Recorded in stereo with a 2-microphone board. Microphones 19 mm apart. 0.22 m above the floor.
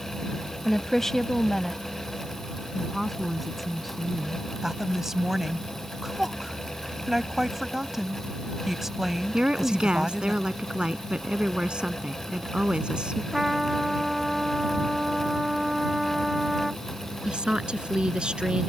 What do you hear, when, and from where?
0.7 s a woman speaking: 20° left (ahead or behind)
2.8 s a woman speaking: centre (ahead or behind)
4.6 s a woman speaking: 20° right (ahead or behind)
9.3 s a woman speaking: 60° right (ahead or behind)
13.3 s a trumpet: 20° right (ahead or behind)
17.2 s a woman speaking: 60° right (ahead or behind)